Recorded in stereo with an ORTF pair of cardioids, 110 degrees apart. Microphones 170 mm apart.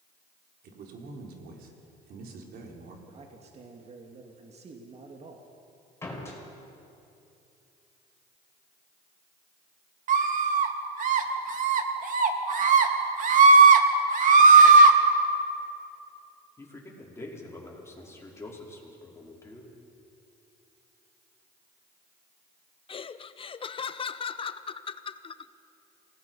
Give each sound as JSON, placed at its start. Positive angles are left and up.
{"t": 0.6, "sound": "a man speaking", "azimuth_deg": -65, "distance_m": 4.0}
{"t": 3.1, "sound": "a man speaking", "azimuth_deg": -40, "distance_m": 2.0}
{"t": 6.0, "sound": "a door slam", "azimuth_deg": 15, "distance_m": 5.5}
{"t": 10.1, "sound": "a scream", "azimuth_deg": -50, "distance_m": 3.0}
{"t": 16.6, "sound": "a man speaking", "azimuth_deg": 15, "distance_m": 5.0}
{"t": 22.9, "sound": "laughter", "azimuth_deg": 30, "distance_m": 1.0}